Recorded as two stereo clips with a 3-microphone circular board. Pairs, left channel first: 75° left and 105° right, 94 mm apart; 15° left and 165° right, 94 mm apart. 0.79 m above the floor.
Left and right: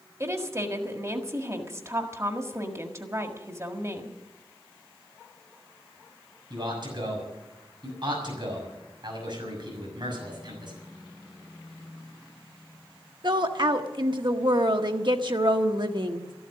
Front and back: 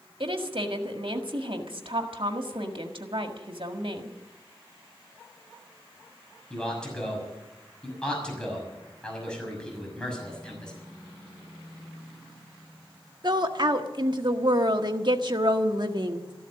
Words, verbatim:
It is stated that Nancy Hanks taught Thomas Lincoln to write his own name. You ought to go. You ought to go, Aligosha repeated with merciless emphasis. Go out into the world and get your own living.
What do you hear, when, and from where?
0.2 s a woman speaking: 160° right, 1.7 m
6.5 s a man speaking: 65° right, 6 m
13.2 s a woman speaking: 130° right, 1.4 m